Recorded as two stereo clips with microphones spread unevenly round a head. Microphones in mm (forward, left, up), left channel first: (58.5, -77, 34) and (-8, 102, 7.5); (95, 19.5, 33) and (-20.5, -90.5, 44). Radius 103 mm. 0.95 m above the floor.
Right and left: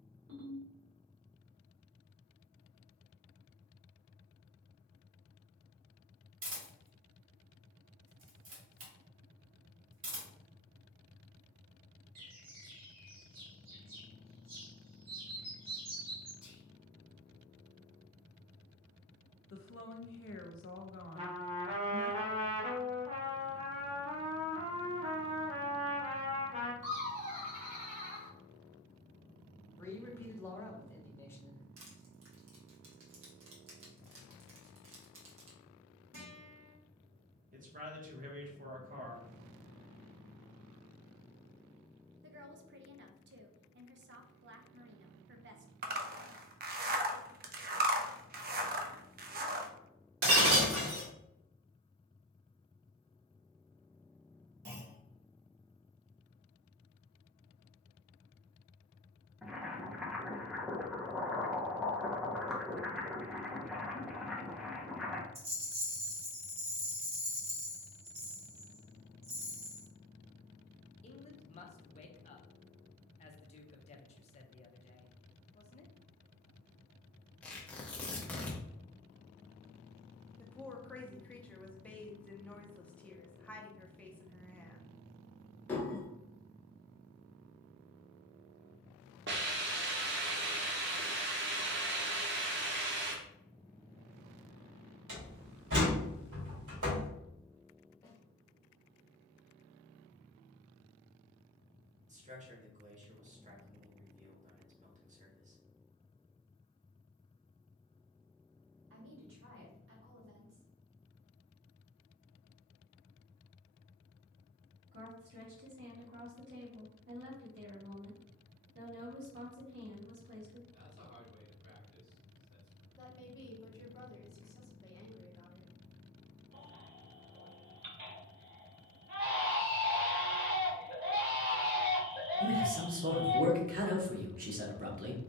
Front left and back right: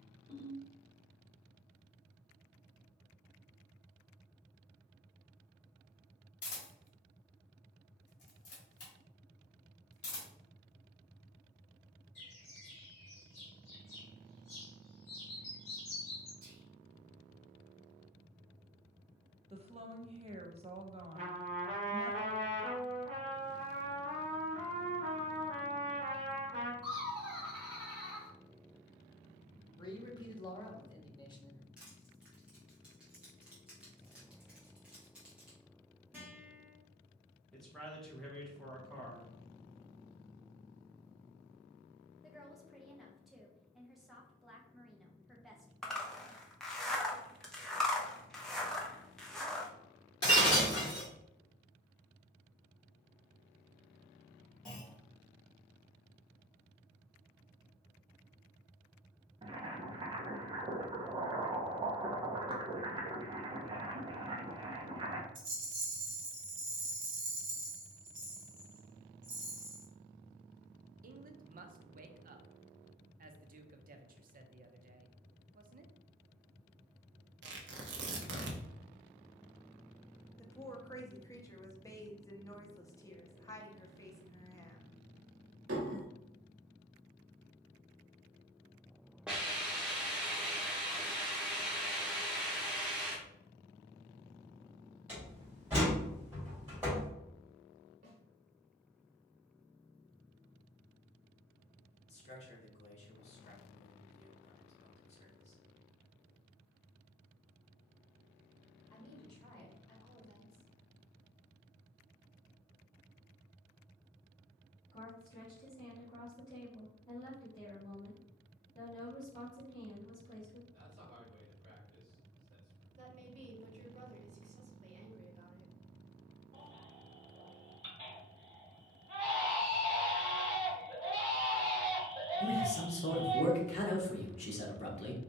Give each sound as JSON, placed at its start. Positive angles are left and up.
{"t": 0.3, "sound": "a ringtone", "azimuth_deg": 145, "distance_m": 1.7}
{"t": 6.4, "sound": "a camera shutter", "azimuth_deg": 90, "distance_m": 1.9}
{"t": 12.2, "sound": "a bird", "azimuth_deg": 85, "distance_m": 1.7}
{"t": 16.4, "sound": "whispering", "azimuth_deg": -165, "distance_m": 1.2}
{"t": 19.5, "sound": "a woman speaking", "azimuth_deg": -90, "distance_m": 0.9}
{"t": 21.1, "sound": "a trumpet", "azimuth_deg": 175, "distance_m": 0.9}
{"t": 26.8, "sound": "laughter", "azimuth_deg": 155, "distance_m": 1.5}
{"t": 29.8, "sound": "a man speaking", "azimuth_deg": 10, "distance_m": 1.0}
{"t": 31.8, "sound": "crushing", "azimuth_deg": 140, "distance_m": 1.1}
{"t": 36.1, "sound": "a guitar", "azimuth_deg": 140, "distance_m": 1.7}
{"t": 37.5, "sound": "a man speaking", "azimuth_deg": 125, "distance_m": 1.0}
{"t": 42.2, "sound": "a woman speaking", "azimuth_deg": 130, "distance_m": 0.6}
{"t": 45.8, "sound": "a zipper", "azimuth_deg": 125, "distance_m": 0.5}
{"t": 50.2, "sound": "breaking glass", "azimuth_deg": 110, "distance_m": 1.7}
{"t": 54.6, "sound": "a clunk", "azimuth_deg": 125, "distance_m": 1.3}
{"t": 59.4, "sound": "boiling", "azimuth_deg": -175, "distance_m": 0.8}
{"t": 65.3, "sound": "a rattle", "azimuth_deg": 175, "distance_m": 1.0}
{"t": 71.0, "sound": "a man speaking", "azimuth_deg": -125, "distance_m": 0.6}
{"t": 77.4, "sound": "tearing paper", "azimuth_deg": -155, "distance_m": 0.7}
{"t": 80.4, "sound": "a woman speaking", "azimuth_deg": 20, "distance_m": 0.8}
{"t": 85.7, "sound": "dishes clattering", "azimuth_deg": -150, "distance_m": 0.9}
{"t": 89.3, "sound": "a hiss", "azimuth_deg": 140, "distance_m": 0.7}
{"t": 95.1, "sound": "a door slam", "azimuth_deg": 140, "distance_m": 2.0}
{"t": 98.0, "sound": "a snare drum", "azimuth_deg": -135, "distance_m": 1.1}
{"t": 102.1, "sound": "a man speaking", "azimuth_deg": 75, "distance_m": 1.4}
{"t": 108.9, "sound": "a woman speaking", "azimuth_deg": 110, "distance_m": 1.9}
{"t": 114.9, "sound": "a woman speaking", "azimuth_deg": 110, "distance_m": 1.3}
{"t": 120.7, "sound": "a man speaking", "azimuth_deg": 155, "distance_m": 1.6}
{"t": 123.0, "sound": "a woman speaking", "azimuth_deg": -140, "distance_m": 0.9}
{"t": 126.5, "sound": "a baby crying", "azimuth_deg": 150, "distance_m": 2.0}
{"t": 132.4, "sound": "a man speaking", "azimuth_deg": 85, "distance_m": 1.1}